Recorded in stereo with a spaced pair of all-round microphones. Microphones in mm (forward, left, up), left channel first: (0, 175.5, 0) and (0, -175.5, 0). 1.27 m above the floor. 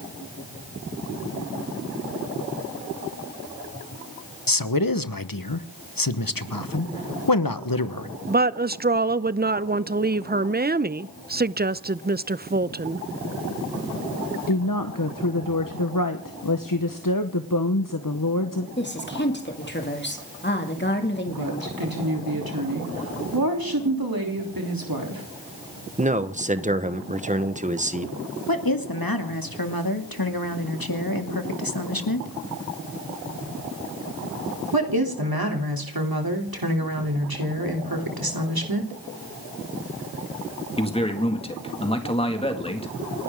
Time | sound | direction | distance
4.5 | a man speaking | 70° left (ahead or behind) | 1.2 m
8.3 | a woman speaking | 25° right (ahead or behind) | 0.5 m
14.5 | a woman speaking | 65° left (ahead or behind) | 1.1 m
18.8 | a woman speaking | 30° left (ahead or behind) | 2.5 m
21.4 | a woman speaking | 75° right (ahead or behind) | 3 m
26.0 | a man speaking | 20° right (ahead or behind) | 1.1 m
28.5 | a woman speaking | 75° left (ahead or behind) | 2.5 m
34.7 | a woman speaking | 90° right | 3 m
40.8 | a man speaking | 15° left (ahead or behind) | 2 m